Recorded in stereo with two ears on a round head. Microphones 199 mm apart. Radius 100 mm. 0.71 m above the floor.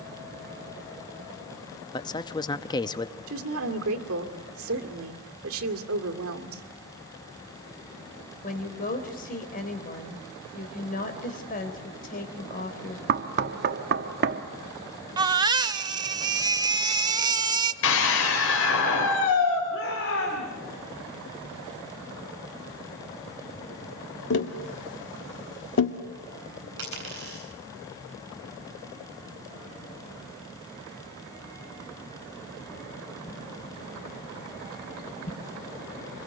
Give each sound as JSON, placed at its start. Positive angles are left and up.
{"t": 1.9, "sound": "a man speaking", "side_deg": 20, "distance_m": 0.6}
{"t": 3.3, "sound": "a woman speaking", "side_deg": -70, "distance_m": 2.0}
{"t": 8.4, "sound": "a woman speaking", "side_deg": 40, "distance_m": 3.5}
{"t": 13.1, "sound": "knocking", "side_deg": -45, "distance_m": 0.9}
{"t": 15.2, "sound": "a baby crying", "side_deg": -20, "distance_m": 0.6}
{"t": 17.8, "sound": "a scream", "side_deg": 65, "distance_m": 4.0}
{"t": 19.7, "sound": "a shout", "side_deg": 65, "distance_m": 3.0}
{"t": 24.3, "sound": "tapping", "side_deg": 60, "distance_m": 1.4}
{"t": 26.8, "sound": "a dropped coin", "side_deg": -55, "distance_m": 9.0}
{"t": 33.2, "sound": "a whoosh", "side_deg": 30, "distance_m": 5.0}